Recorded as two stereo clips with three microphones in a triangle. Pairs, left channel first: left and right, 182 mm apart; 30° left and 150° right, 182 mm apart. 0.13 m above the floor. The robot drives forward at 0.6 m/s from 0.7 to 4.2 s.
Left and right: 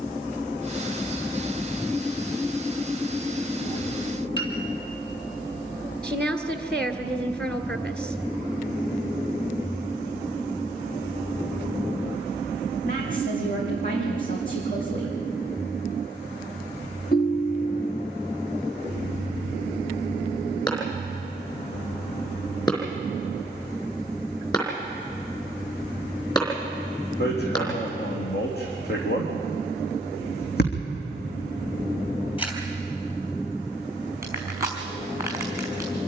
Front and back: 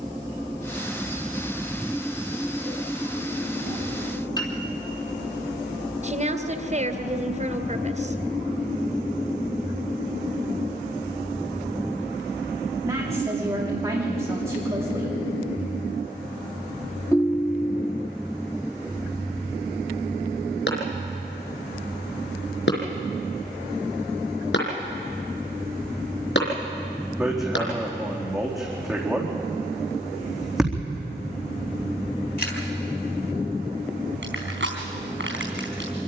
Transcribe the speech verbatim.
She now stood fair for his infernal purpose. Max says you are defining yourself too closely. Major demo on mulch, take one.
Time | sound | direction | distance
4.4 | a piano | 100° left | 3 m
6.0 | a woman speaking | 175° left | 1.9 m
12.8 | a woman speaking | 135° left | 8 m
17.1 | a ringtone | 100° left | 0.9 m
20.7 | a clap | 25° left | 4 m
27.2 | hammering | 120° left | 4 m
32.4 | a camera shutter | 30° left | 3.5 m
34.2 | crushing | 165° right | 4 m